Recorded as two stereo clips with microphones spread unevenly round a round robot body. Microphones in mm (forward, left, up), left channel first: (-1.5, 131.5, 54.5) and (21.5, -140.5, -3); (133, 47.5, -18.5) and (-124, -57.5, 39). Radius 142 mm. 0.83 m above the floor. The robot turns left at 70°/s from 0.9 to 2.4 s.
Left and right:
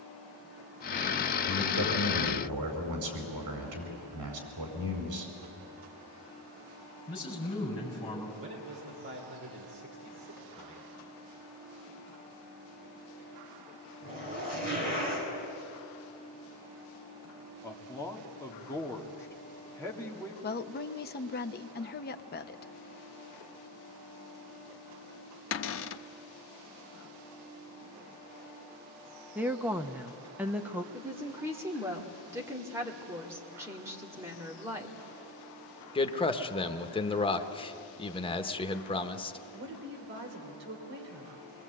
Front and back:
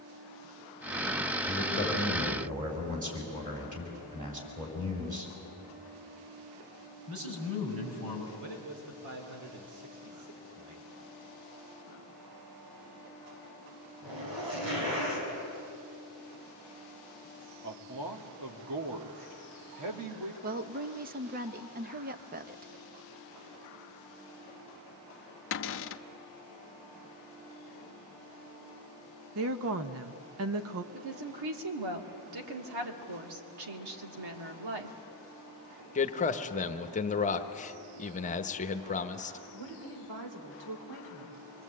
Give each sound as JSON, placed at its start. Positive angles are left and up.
{"t": 1.5, "sound": "a man speaking", "azimuth_deg": -25, "distance_m": 5.0}
{"t": 7.1, "sound": "a man speaking", "azimuth_deg": 170, "distance_m": 6.0}
{"t": 8.4, "sound": "a man speaking", "azimuth_deg": -130, "distance_m": 3.0}
{"t": 14.0, "sound": "a zipper", "azimuth_deg": -150, "distance_m": 6.0}
{"t": 17.6, "sound": "a man speaking", "azimuth_deg": 180, "distance_m": 2.0}
{"t": 20.4, "sound": "a woman speaking", "azimuth_deg": 145, "distance_m": 0.8}
{"t": 25.5, "sound": "a cupboard door", "azimuth_deg": 50, "distance_m": 0.9}
{"t": 29.4, "sound": "a woman speaking", "azimuth_deg": -150, "distance_m": 1.0}
{"t": 30.9, "sound": "a woman speaking", "azimuth_deg": -160, "distance_m": 2.0}
{"t": 36.0, "sound": "a man speaking", "azimuth_deg": 20, "distance_m": 1.1}
{"t": 39.5, "sound": "a woman speaking", "azimuth_deg": -135, "distance_m": 3.0}